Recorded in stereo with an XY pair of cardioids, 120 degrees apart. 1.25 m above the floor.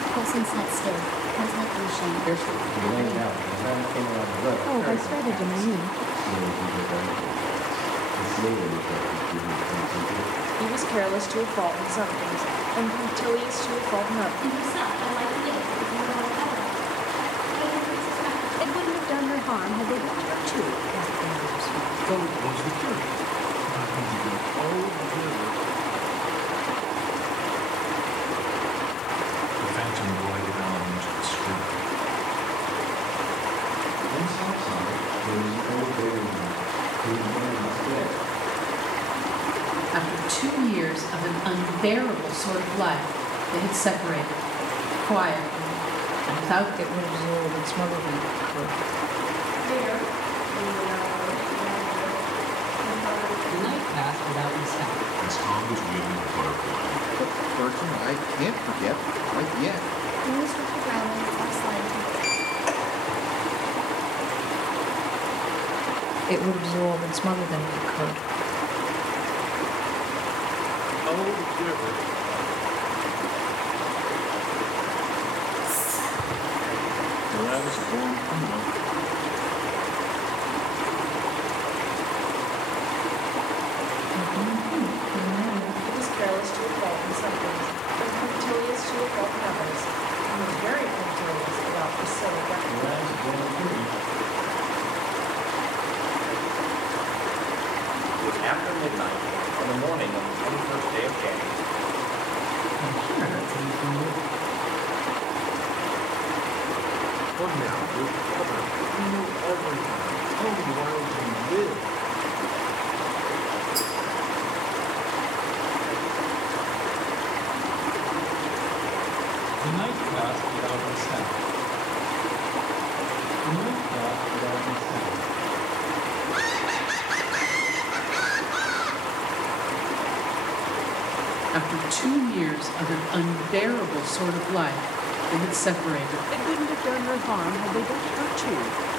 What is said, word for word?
Person sat still. Contemplation. Seriously, you're laying out. The sun came around the road. Oh, I started to my knee. He was careless to a fault in some things, and punctilious to a fault in others. And yourself, I like it if you know what I like. It wouldn't have done her harm had they wanted her to. So was the cure. Oh, the phantom boy developed into the street. Outside, there was an old baby who was dead. After two years of an unbearable sort of life, they had separated, quietly, and without getting absorbed in smothered in court. The night passed without mishap. As Tom was wheeling the butterfly. The person I can't forget quite yet. The Mister Brown is outside. It would absorb and smother them if it could. Oh, the river. Well, I was born from love. He was careless to a fault in some things, and punctilious to a fault in others, and was very punctilious about Priscilla Beckman. Well, I was born from It was after midnight on the morning of the twenty-first day of January. Come now, you're clever. You know everything. Tell me why would you live? The night passed without a sound. The night passed without a sound. After two years of an unbearable sort of life, they had separated. It wouldn't have done her harm had they done her too.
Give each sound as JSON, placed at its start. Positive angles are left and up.
{"t": 0.1, "sound": "a woman speaking", "azimuth_deg": -20, "distance_m": 1.6}
{"t": 2.2, "sound": "a man speaking", "azimuth_deg": -40, "distance_m": 5.5}
{"t": 4.7, "sound": "a woman speaking", "azimuth_deg": -10, "distance_m": 0.7}
{"t": 6.1, "sound": "a man speaking", "azimuth_deg": -35, "distance_m": 5.5}
{"t": 10.6, "sound": "a woman speaking", "azimuth_deg": -10, "distance_m": 1.7}
{"t": 14.4, "sound": "a woman speaking", "azimuth_deg": -45, "distance_m": 9.0}
{"t": 18.6, "sound": "a woman speaking", "azimuth_deg": 50, "distance_m": 1.1}
{"t": 22.1, "sound": "a man speaking", "azimuth_deg": 10, "distance_m": 3.0}
{"t": 24.6, "sound": "a man speaking", "azimuth_deg": -65, "distance_m": 1.1}
{"t": 29.6, "sound": "a man speaking", "azimuth_deg": -15, "distance_m": 4.0}
{"t": 34.1, "sound": "a man speaking", "azimuth_deg": -45, "distance_m": 9.0}
{"t": 39.9, "sound": "a woman speaking", "azimuth_deg": -25, "distance_m": 7.0}
{"t": 46.8, "sound": "a woman speaking", "azimuth_deg": -45, "distance_m": 1.5}
{"t": 49.6, "sound": "a woman speaking", "azimuth_deg": -20, "distance_m": 8.0}
{"t": 53.5, "sound": "a man speaking", "azimuth_deg": -50, "distance_m": 2.5}
{"t": 55.2, "sound": "a man speaking", "azimuth_deg": -5, "distance_m": 6.5}
{"t": 57.2, "sound": "a man speaking", "azimuth_deg": 65, "distance_m": 1.3}
{"t": 60.2, "sound": "a woman speaking", "azimuth_deg": -30, "distance_m": 2.0}
{"t": 62.1, "sound": "a sliding door", "azimuth_deg": 25, "distance_m": 3.5}
{"t": 66.3, "sound": "a woman speaking", "azimuth_deg": 0, "distance_m": 1.2}
{"t": 71.0, "sound": "a man speaking", "azimuth_deg": 25, "distance_m": 1.9}
{"t": 75.6, "sound": "whispering", "azimuth_deg": -20, "distance_m": 4.0}
{"t": 77.3, "sound": "a man speaking", "azimuth_deg": 35, "distance_m": 1.3}
{"t": 84.1, "sound": "a woman speaking", "azimuth_deg": -45, "distance_m": 7.5}
{"t": 85.8, "sound": "a woman speaking", "azimuth_deg": -55, "distance_m": 3.5}
{"t": 92.7, "sound": "a man speaking", "azimuth_deg": -70, "distance_m": 6.0}
{"t": 98.2, "sound": "a man speaking", "azimuth_deg": -55, "distance_m": 3.0}
{"t": 102.8, "sound": "a man speaking", "azimuth_deg": -30, "distance_m": 7.0}
{"t": 107.4, "sound": "a man speaking", "azimuth_deg": -30, "distance_m": 2.0}
{"t": 113.7, "sound": "a rattle", "azimuth_deg": -40, "distance_m": 6.5}
{"t": 119.6, "sound": "a man speaking", "azimuth_deg": -5, "distance_m": 4.0}
{"t": 123.4, "sound": "a man speaking", "azimuth_deg": -35, "distance_m": 5.0}
{"t": 126.3, "sound": "laughter", "azimuth_deg": -15, "distance_m": 4.0}
{"t": 131.5, "sound": "a woman speaking", "azimuth_deg": -5, "distance_m": 2.0}
{"t": 136.3, "sound": "a woman speaking", "azimuth_deg": 15, "distance_m": 0.5}